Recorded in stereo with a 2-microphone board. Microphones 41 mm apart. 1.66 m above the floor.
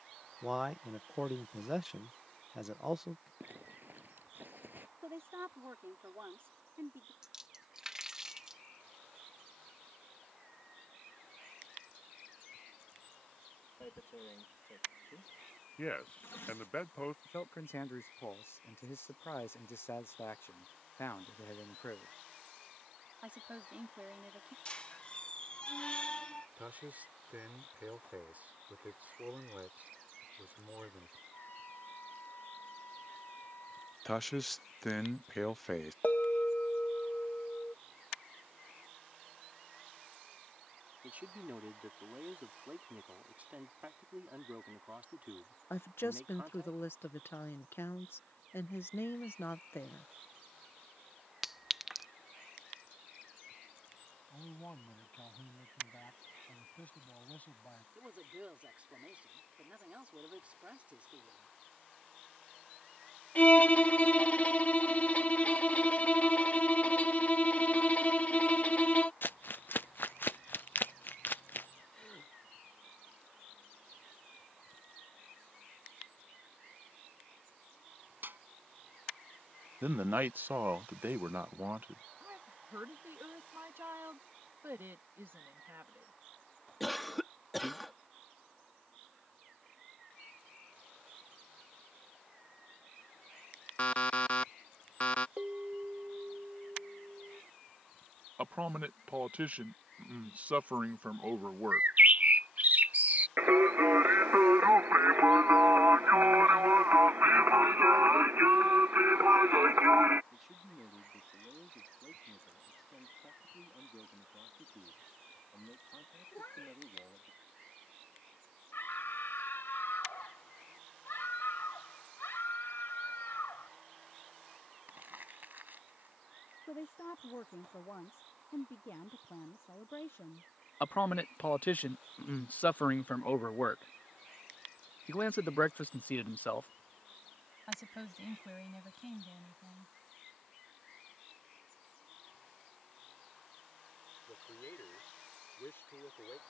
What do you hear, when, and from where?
0.4 s a man speaking: 10° right (ahead or behind)
3.4 s a zipper: 55° right (ahead or behind)
5.0 s a woman speaking: 80° right
7.2 s a splash: 15° right (ahead or behind)
13.8 s tearing paper: 80° left
15.8 s a man speaking: 30° left (ahead or behind)
17.2 s a man speaking: 80° left
23.2 s a woman speaking: 35° right (ahead or behind)
24.6 s a squeak: 30° left (ahead or behind)
26.6 s a man speaking: 40° right (ahead or behind)
31.3 s a trumpet: 60° left (ahead or behind)
34.0 s a man speaking: centre (ahead or behind)
36.0 s a bell: 40° left (ahead or behind)
41.0 s a man speaking: 40° right (ahead or behind)
45.7 s a woman speaking: 85° left
51.4 s a clink: 5° right (ahead or behind)
54.3 s a man speaking: 40° left (ahead or behind)
58.0 s a man speaking: 35° right (ahead or behind)
63.4 s a violin: 40° left (ahead or behind)
69.2 s crumpling: 55° left (ahead or behind)
71.9 s a gasp: 25° left (ahead or behind)
78.2 s a snare drum: 55° right (ahead or behind)
79.8 s a man speaking: 55° right (ahead or behind)
82.2 s a woman speaking: 70° right (ahead or behind)
86.8 s a cough: centre (ahead or behind)
93.8 s an alarm clock: 35° left (ahead or behind)
95.4 s a bell: 30° right (ahead or behind)
98.4 s a man speaking: 40° right (ahead or behind)
101.7 s a bird: 40° right (ahead or behind)
103.4 s singing: 60° right (ahead or behind)
110.3 s a man speaking: centre (ahead or behind)
116.3 s a cat meowing: 70° left (ahead or behind)
118.7 s a scream: 65° left (ahead or behind)
124.9 s crumpling: 50° right (ahead or behind)
126.7 s a woman speaking: 80° left
130.8 s a man speaking: 45° left (ahead or behind)
137.7 s a woman speaking: centre (ahead or behind)
144.3 s a man speaking: 75° left (ahead or behind)